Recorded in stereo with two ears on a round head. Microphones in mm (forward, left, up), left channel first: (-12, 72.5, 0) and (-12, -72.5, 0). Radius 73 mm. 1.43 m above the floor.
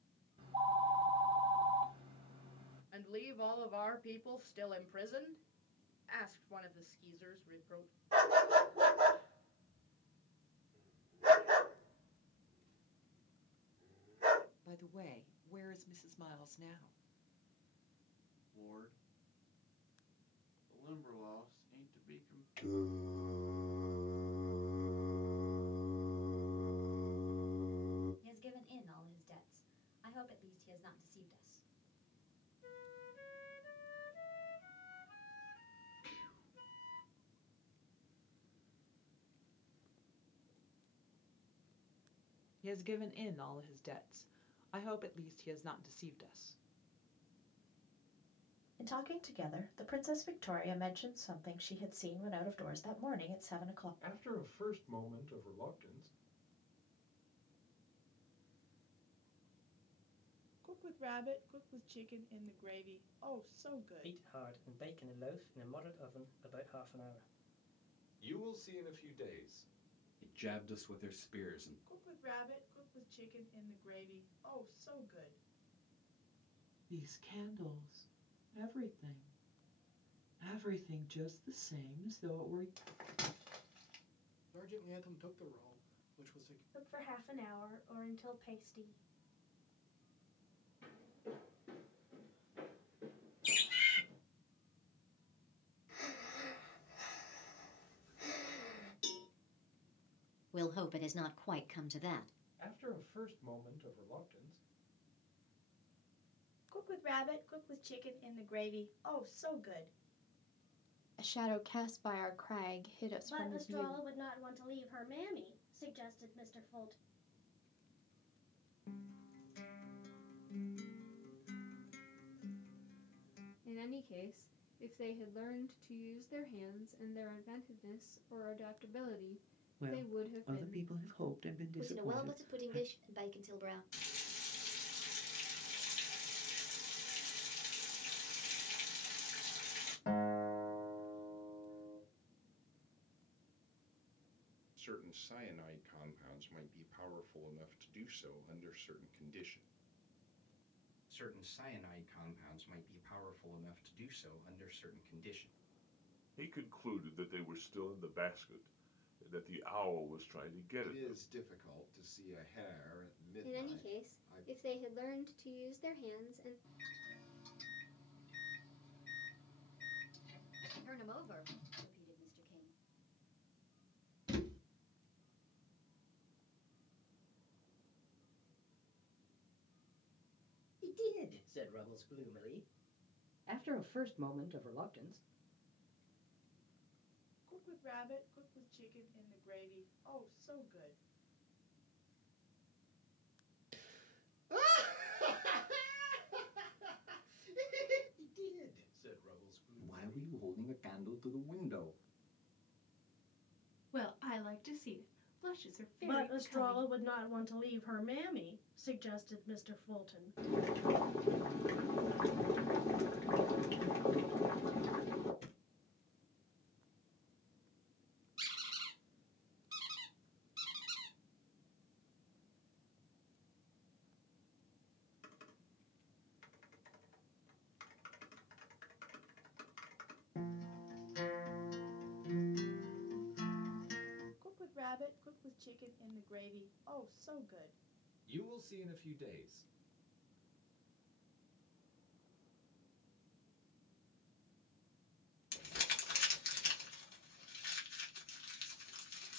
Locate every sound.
0.4 s a phone ringing: 35° right (ahead or behind), 0.9 m
2.9 s a woman speaking: 60° left (ahead or behind), 0.8 m
8.1 s a dog barking: 35° right (ahead or behind), 1.2 m
14.7 s a woman speaking: 50° left (ahead or behind), 0.6 m
18.5 s a man speaking: 70° left (ahead or behind), 1.2 m
22.6 s singing: 60° left (ahead or behind), 2 m
28.2 s a woman speaking: 85° left, 2 m
32.6 s a flute: 75° left (ahead or behind), 1.2 m
36.0 s whispering: 80° left, 1.3 m
42.6 s a woman speaking: 5° left (ahead or behind), 0.6 m
48.8 s a woman speaking: 20° left (ahead or behind), 1.2 m
54.0 s a man speaking: 20° left (ahead or behind), 1.0 m
60.6 s a woman speaking: 45° right (ahead or behind), 0.5 m
64.0 s a man speaking: 20° left (ahead or behind), 0.9 m
68.2 s a man speaking: 65° left (ahead or behind), 1.8 m
70.2 s a man speaking: 65° left (ahead or behind), 0.9 m
71.9 s a woman speaking: 80° left, 1.7 m
76.9 s a woman speaking: 50° right (ahead or behind), 0.9 m
82.8 s a bell: 5° right (ahead or behind), 1.3 m
84.5 s a man speaking: 55° left (ahead or behind), 1.4 m
86.7 s a woman speaking: 55° left (ahead or behind), 1.9 m
90.8 s footsteps: 15° left (ahead or behind), 1.8 m; by 94.2 s 25° right (ahead or behind), 1.6 m
93.4 s a bird: 55° left (ahead or behind), 1.3 m
95.9 s breathing: 65° left (ahead or behind), 1.4 m
99.0 s a cowbell: 50° left (ahead or behind), 1.2 m
100.5 s a woman speaking: 40° left (ahead or behind), 0.7 m
102.6 s a man speaking: 55° left (ahead or behind), 1.3 m
106.7 s a woman speaking: 80° left, 1.4 m
111.2 s a woman speaking: 25° left (ahead or behind), 0.5 m
113.2 s a woman speaking: 5° left (ahead or behind), 0.9 m
118.9 s a guitar: 65° left (ahead or behind), 0.5 m
123.7 s a woman speaking: 55° left (ahead or behind), 0.5 m
129.8 s a man speaking: 50° right (ahead or behind), 0.5 m
131.8 s a woman speaking: 55° right (ahead or behind), 0.7 m
133.9 s a running tap: 60° left (ahead or behind), 1.5 m
140.1 s a guitar: 55° left (ahead or behind), 1.6 m
144.8 s a man speaking: 50° right (ahead or behind), 0.6 m
151.1 s a man speaking: 80° left, 2 m
156.4 s a man speaking: 20° right (ahead or behind), 0.6 m
160.8 s a man speaking: 85° left, 1.6 m
163.4 s a woman speaking: 80° left, 1.7 m
166.6 s a microwave: 10° left (ahead or behind), 0.8 m
170.8 s a woman speaking: 65° left (ahead or behind), 0.8 m
174.3 s a thud: 30° right (ahead or behind), 1.0 m
180.8 s a man speaking: 55° left (ahead or behind), 0.9 m
183.5 s a man speaking: 45° right (ahead or behind), 0.6 m
187.5 s a woman speaking: 80° left, 1.4 m
193.7 s laughter: 55° right (ahead or behind), 0.6 m
198.2 s a man speaking: 25° left (ahead or behind), 1.1 m
199.8 s a man speaking: 70° left (ahead or behind), 1.6 m
203.9 s a woman speaking: 55° left (ahead or behind), 0.9 m
206.0 s a woman speaking: 80° left, 1.2 m
210.4 s boiling: 20° left (ahead or behind), 0.9 m
215.4 s a thud: 40° left (ahead or behind), 1.4 m
218.4 s a squeak: 25° right (ahead or behind), 0.9 m
225.2 s typing on a keyboard: 50° left (ahead or behind), 1.3 m
230.3 s a guitar: 65° left (ahead or behind), 0.9 m
234.4 s a woman speaking: 25° right (ahead or behind), 0.5 m
238.3 s a man speaking: 75° right (ahead or behind), 0.8 m
245.5 s crumpling: 70° left (ahead or behind), 1.4 m